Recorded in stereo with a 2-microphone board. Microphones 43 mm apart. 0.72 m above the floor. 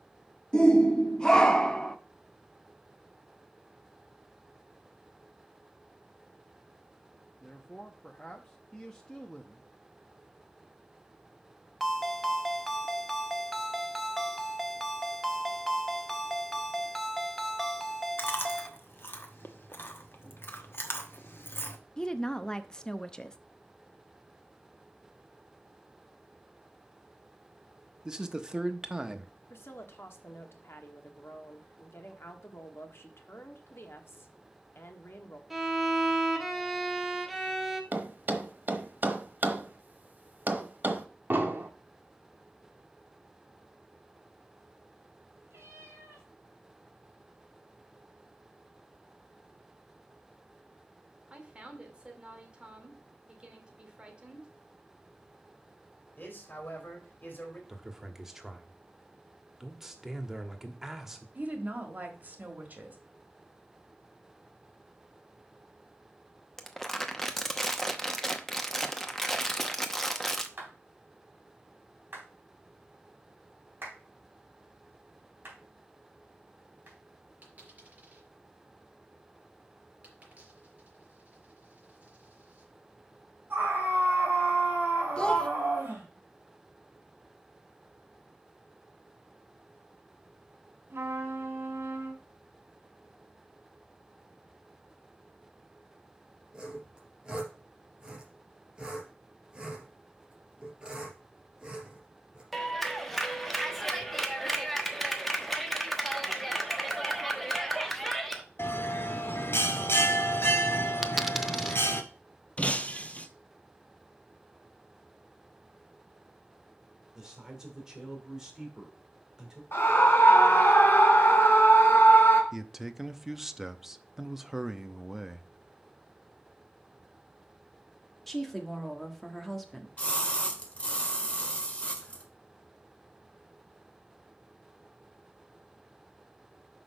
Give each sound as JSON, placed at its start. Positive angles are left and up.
{"t": 0.5, "sound": "a shout", "side_deg": 20, "distance_m": 0.6}
{"t": 7.4, "sound": "a man speaking", "side_deg": 15, "distance_m": 0.7}
{"t": 11.8, "sound": "a ringtone", "side_deg": 5, "distance_m": 0.9}
{"t": 18.2, "sound": "chewing", "side_deg": 55, "distance_m": 1.1}
{"t": 22.0, "sound": "a woman speaking", "side_deg": 20, "distance_m": 0.5}
{"t": 28.1, "sound": "a man speaking", "side_deg": -15, "distance_m": 0.8}
{"t": 29.5, "sound": "a woman speaking", "side_deg": 65, "distance_m": 1.2}
{"t": 35.5, "sound": "a violin", "side_deg": -5, "distance_m": 1.1}
{"t": 37.9, "sound": "a thud", "side_deg": -45, "distance_m": 0.9}
{"t": 41.3, "sound": "an explosion", "side_deg": -55, "distance_m": 1.4}
{"t": 45.5, "sound": "a cat meowing", "side_deg": -80, "distance_m": 3.5}
{"t": 51.3, "sound": "a woman speaking", "side_deg": -25, "distance_m": 1.9}
{"t": 56.2, "sound": "a man speaking", "side_deg": 40, "distance_m": 3.5}
{"t": 57.7, "sound": "a man speaking", "side_deg": -10, "distance_m": 1.2}
{"t": 61.4, "sound": "a woman speaking", "side_deg": -40, "distance_m": 1.6}
{"t": 66.6, "sound": "crumpling", "side_deg": 10, "distance_m": 0.9}
{"t": 70.6, "sound": "a clap", "side_deg": -50, "distance_m": 4.0}
{"t": 77.4, "sound": "a dropped coin", "side_deg": -40, "distance_m": 4.5}
{"t": 83.5, "sound": "a scream", "side_deg": -50, "distance_m": 4.0}
{"t": 85.2, "sound": "a child speaking", "side_deg": 25, "distance_m": 0.5}
{"t": 90.9, "sound": "a trumpet", "side_deg": -70, "distance_m": 1.8}
{"t": 96.5, "sound": "sawing", "side_deg": -20, "distance_m": 3.0}
{"t": 102.5, "sound": "a clap", "side_deg": 5, "distance_m": 1.1}
{"t": 108.6, "sound": "a bell", "side_deg": 60, "distance_m": 0.8}
{"t": 111.0, "sound": "a dropped coin", "side_deg": -5, "distance_m": 0.6}
{"t": 112.6, "sound": "breaking glass", "side_deg": 30, "distance_m": 0.8}
{"t": 117.2, "sound": "a man speaking", "side_deg": -10, "distance_m": 2.5}
{"t": 119.7, "sound": "a scream", "side_deg": 55, "distance_m": 2.5}
{"t": 122.5, "sound": "a man speaking", "side_deg": -5, "distance_m": 0.6}
{"t": 128.3, "sound": "a woman speaking", "side_deg": 5, "distance_m": 1.4}
{"t": 130.0, "sound": "a splash", "side_deg": 30, "distance_m": 1.4}